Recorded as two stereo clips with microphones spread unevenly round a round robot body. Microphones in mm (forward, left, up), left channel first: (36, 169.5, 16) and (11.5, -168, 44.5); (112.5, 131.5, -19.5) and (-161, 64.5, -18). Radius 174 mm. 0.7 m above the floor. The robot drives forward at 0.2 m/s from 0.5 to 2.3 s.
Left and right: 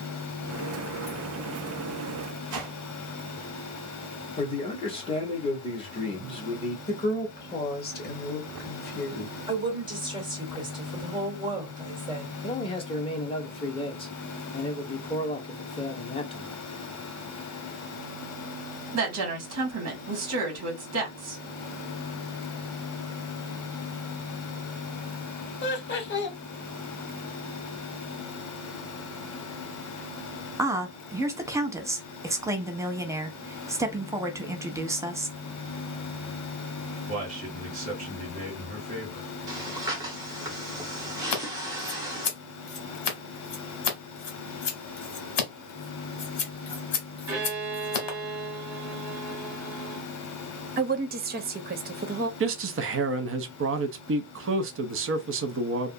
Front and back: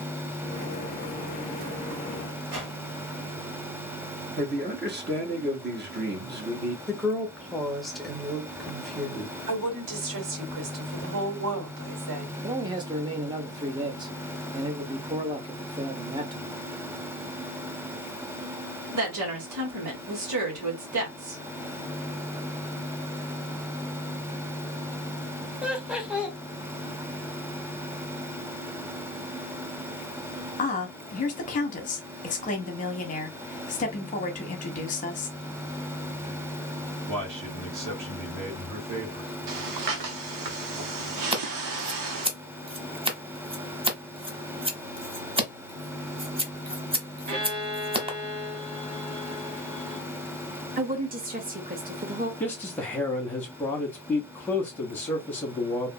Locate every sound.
2.5 s a whoosh: 125° right, 1.2 m
4.4 s a man speaking: 150° left, 1.1 m
6.9 s a woman speaking: 105° left, 0.9 m
9.5 s a woman speaking: 170° right, 2.0 m
12.4 s a man speaking: 135° left, 0.6 m
18.9 s a woman speaking: 140° right, 1.5 m
25.6 s laughter: 110° left, 0.9 m
30.6 s a woman speaking: 10° right, 0.6 m
37.1 s a man speaking: 160° right, 2 m
39.5 s breathing: 175° right, 0.8 m
41.3 s scissors: 125° left, 1.1 m
47.3 s a violin: 130° right, 1.7 m
50.8 s a woman speaking: 140° right, 0.5 m
52.4 s a man speaking: 65° right, 0.5 m